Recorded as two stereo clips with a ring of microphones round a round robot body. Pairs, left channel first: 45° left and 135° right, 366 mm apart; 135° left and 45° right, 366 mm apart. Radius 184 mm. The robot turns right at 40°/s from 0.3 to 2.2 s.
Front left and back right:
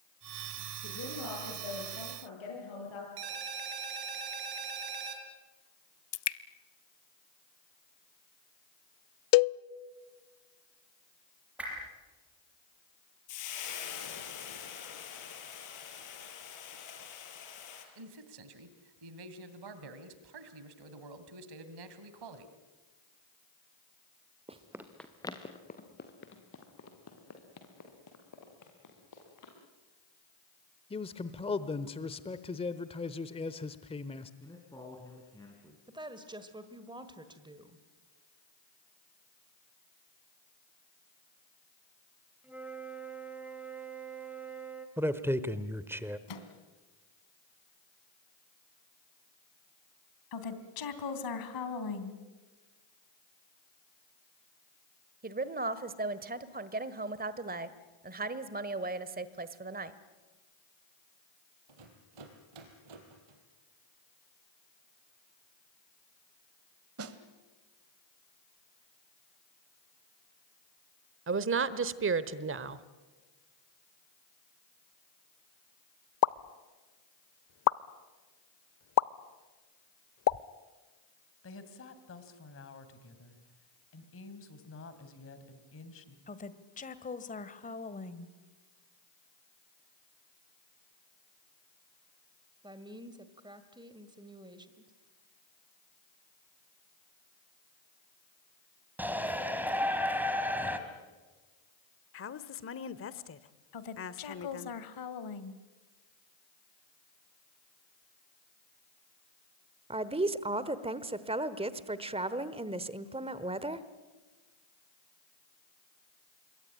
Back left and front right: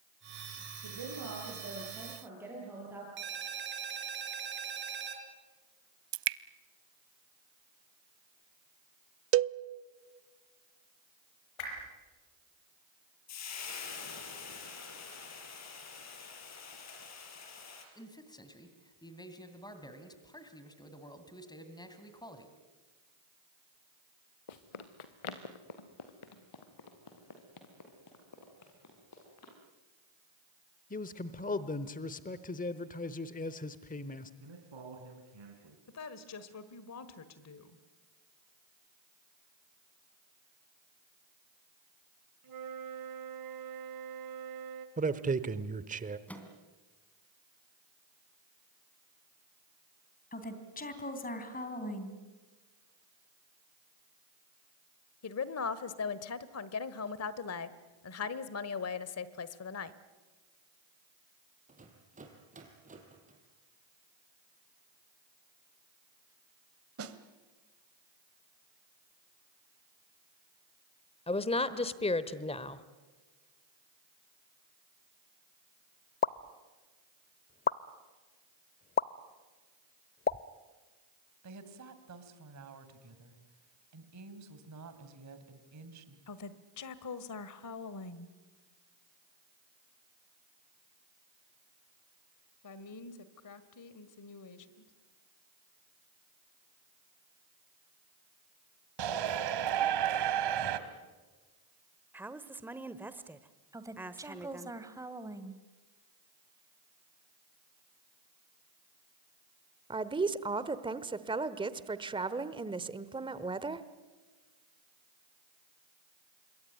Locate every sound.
0.8 s a woman speaking: 15° right, 9.5 m; by 3.1 s 40° left, 9.5 m
3.2 s a ringtone: 105° right, 4 m
6.1 s dripping: 10° right, 0.7 m
9.3 s a cowbell: 10° left, 0.5 m
11.6 s a whoosh: 140° left, 6 m
13.3 s frying: 85° left, 4.5 m
17.9 s a man speaking: 145° right, 2.5 m
24.5 s running footsteps: 150° left, 2 m; by 29.5 s 85° left, 8 m
30.9 s a man speaking: 100° left, 0.9 m
34.4 s a man speaking: 35° right, 3.5 m
35.9 s a woman speaking: 150° left, 1.6 m
42.4 s a flute: 50° right, 2 m
45.0 s a man speaking: 60° right, 1.1 m
46.3 s a microwave: 50° left, 3 m
50.3 s a woman speaking: 70° left, 3 m
55.2 s a woman speaking: 165° left, 1.3 m
61.7 s a rattle: 115° right, 3.5 m
67.0 s a snare drum: 90° right, 1.6 m
71.3 s a woman speaking: 160° right, 1.1 m
76.2 s a pop: 75° left, 0.5 m
81.4 s a woman speaking: 5° right, 3 m
86.3 s a woman speaking: 110° left, 1.5 m
92.6 s a woman speaking: 150° left, 1.8 m
99.0 s a shout: 50° right, 2.5 m
102.1 s a woman speaking: 35° left, 1.1 m
103.7 s a woman speaking: 35° left, 1.8 m
109.9 s a woman speaking: 95° right, 1.1 m